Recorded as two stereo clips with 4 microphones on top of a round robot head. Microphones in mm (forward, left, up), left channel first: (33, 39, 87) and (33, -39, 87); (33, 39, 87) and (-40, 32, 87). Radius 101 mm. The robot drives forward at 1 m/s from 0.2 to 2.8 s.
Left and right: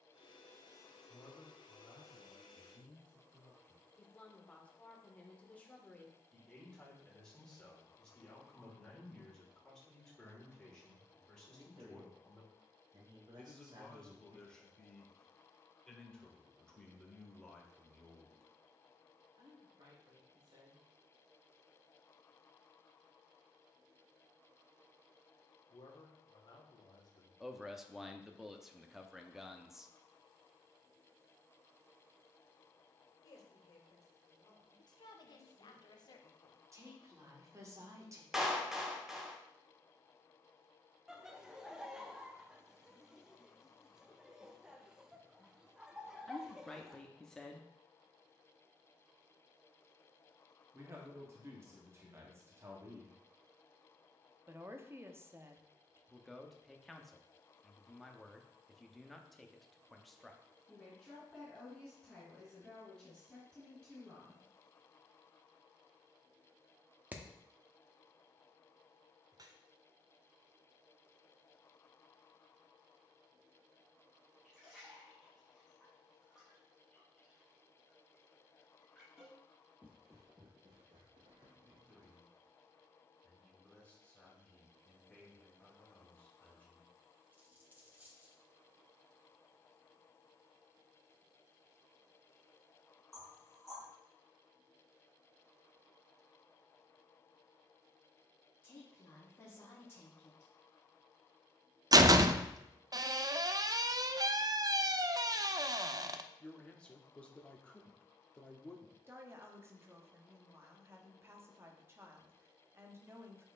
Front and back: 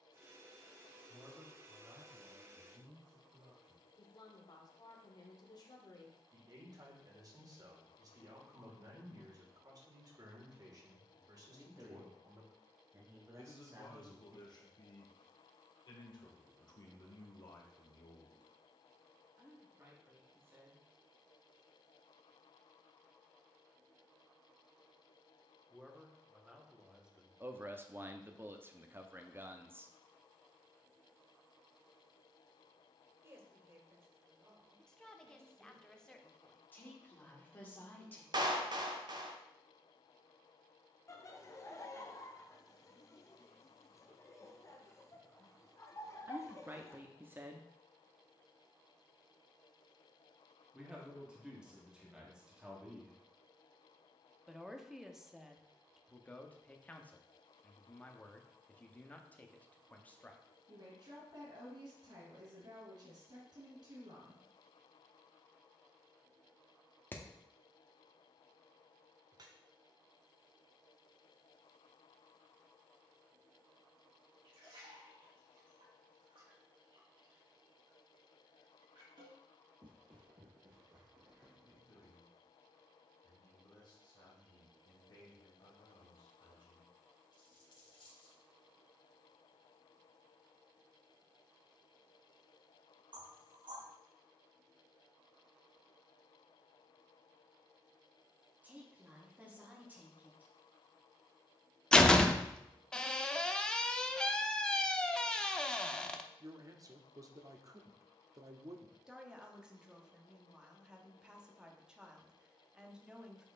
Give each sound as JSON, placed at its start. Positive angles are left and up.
{"t": 1.1, "sound": "a man speaking", "azimuth_deg": 110, "distance_m": 1.6}
{"t": 4.0, "sound": "a woman speaking", "azimuth_deg": 20, "distance_m": 1.7}
{"t": 6.3, "sound": "a man speaking", "azimuth_deg": 170, "distance_m": 2.5}
{"t": 11.5, "sound": "a man speaking", "azimuth_deg": -125, "distance_m": 2.0}
{"t": 13.4, "sound": "a man speaking", "azimuth_deg": 10, "distance_m": 1.9}
{"t": 19.4, "sound": "a woman speaking", "azimuth_deg": -115, "distance_m": 2.0}
{"t": 25.7, "sound": "a man speaking", "azimuth_deg": 105, "distance_m": 1.5}
{"t": 27.4, "sound": "a man speaking", "azimuth_deg": -175, "distance_m": 0.8}
{"t": 33.2, "sound": "a woman speaking", "azimuth_deg": 130, "distance_m": 1.9}
{"t": 34.8, "sound": "a woman speaking", "azimuth_deg": 85, "distance_m": 1.2}
{"t": 36.7, "sound": "a woman speaking", "azimuth_deg": -50, "distance_m": 2.0}
{"t": 38.3, "sound": "a clap", "azimuth_deg": -175, "distance_m": 1.0}
{"t": 41.1, "sound": "laughter", "azimuth_deg": -10, "distance_m": 1.0}
{"t": 46.3, "sound": "a woman speaking", "azimuth_deg": 160, "distance_m": 0.8}
{"t": 50.7, "sound": "a man speaking", "azimuth_deg": -105, "distance_m": 1.5}
{"t": 54.5, "sound": "a woman speaking", "azimuth_deg": -90, "distance_m": 0.9}
{"t": 56.1, "sound": "a man speaking", "azimuth_deg": 5, "distance_m": 0.9}
{"t": 60.7, "sound": "a woman speaking", "azimuth_deg": 175, "distance_m": 3.5}
{"t": 67.1, "sound": "hammering", "azimuth_deg": -35, "distance_m": 1.1}
{"t": 69.3, "sound": "dripping", "azimuth_deg": -135, "distance_m": 0.5}
{"t": 74.4, "sound": "a splash", "azimuth_deg": -175, "distance_m": 2.5}
{"t": 79.8, "sound": "footsteps", "azimuth_deg": -170, "distance_m": 0.6}
{"t": 81.6, "sound": "a man speaking", "azimuth_deg": 20, "distance_m": 2.5}
{"t": 87.3, "sound": "a dropped coin", "azimuth_deg": -20, "distance_m": 3.0}
{"t": 93.1, "sound": "knocking", "azimuth_deg": 180, "distance_m": 3.5}
{"t": 98.6, "sound": "a woman speaking", "azimuth_deg": 130, "distance_m": 1.6}
{"t": 101.9, "sound": "a door slam", "azimuth_deg": -70, "distance_m": 0.6}
{"t": 106.4, "sound": "a man speaking", "azimuth_deg": 160, "distance_m": 1.0}
{"t": 109.1, "sound": "a woman speaking", "azimuth_deg": -105, "distance_m": 1.3}